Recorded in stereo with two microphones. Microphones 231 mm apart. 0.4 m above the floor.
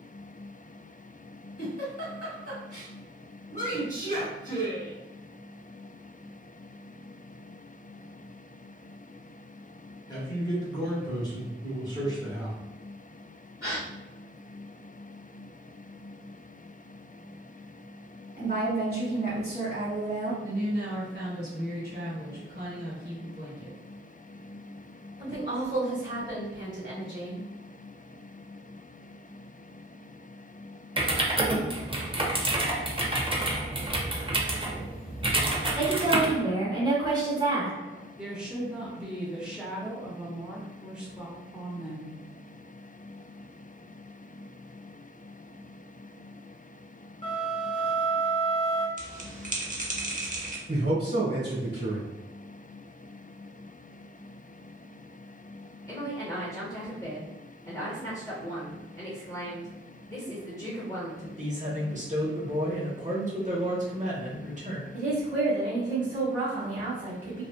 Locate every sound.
1.6 s a giggle: 70° left (ahead or behind), 1.1 m
3.5 s a woman speaking: 35° left (ahead or behind), 1.3 m
10.1 s a man speaking: 15° left (ahead or behind), 1.2 m
13.6 s a gasp: 70° left (ahead or behind), 0.8 m
18.4 s a woman speaking: 40° right (ahead or behind), 1.9 m
20.4 s a woman speaking: 45° right (ahead or behind), 1.8 m
25.2 s a woman speaking: 50° right (ahead or behind), 1.7 m
31.0 s typing on a keyboard: 20° right (ahead or behind), 0.5 m
35.8 s a woman speaking: 15° right (ahead or behind), 0.8 m
38.2 s a woman speaking: 5° right (ahead or behind), 0.8 m
47.2 s a flute: 25° left (ahead or behind), 0.8 m
49.0 s a bell: 35° right (ahead or behind), 0.5 m
50.7 s a man speaking: 45° right (ahead or behind), 1.5 m
55.9 s a woman speaking: 15° left (ahead or behind), 0.9 m
61.4 s a man speaking: 30° right (ahead or behind), 1.0 m
64.9 s a woman speaking: 35° right (ahead or behind), 1.6 m